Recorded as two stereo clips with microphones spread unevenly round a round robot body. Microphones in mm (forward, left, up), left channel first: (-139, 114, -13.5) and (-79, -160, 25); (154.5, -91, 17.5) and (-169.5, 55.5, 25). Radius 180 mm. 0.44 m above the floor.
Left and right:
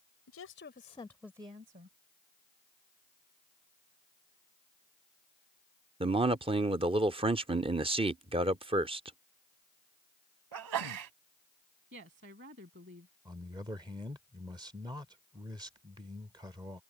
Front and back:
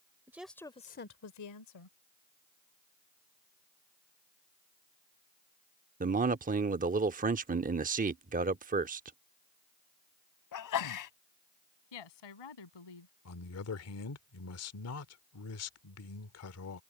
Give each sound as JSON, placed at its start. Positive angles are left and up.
{"t": 0.3, "sound": "a woman speaking", "azimuth_deg": 75}
{"t": 6.0, "sound": "a man speaking", "azimuth_deg": -150}
{"t": 10.5, "sound": "a sneeze", "azimuth_deg": -60}
{"t": 11.9, "sound": "a woman speaking", "azimuth_deg": -15}
{"t": 13.2, "sound": "a man speaking", "azimuth_deg": 5}